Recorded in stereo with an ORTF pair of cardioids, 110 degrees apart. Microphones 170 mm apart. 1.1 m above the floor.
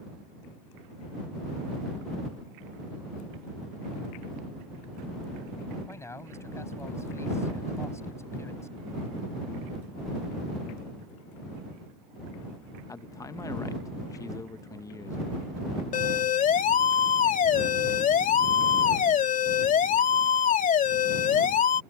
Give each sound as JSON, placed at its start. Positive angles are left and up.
{"t": 5.9, "sound": "a man speaking", "azimuth_deg": 15}
{"t": 12.9, "sound": "a man speaking", "azimuth_deg": 20}
{"t": 15.9, "sound": "a siren", "azimuth_deg": 50}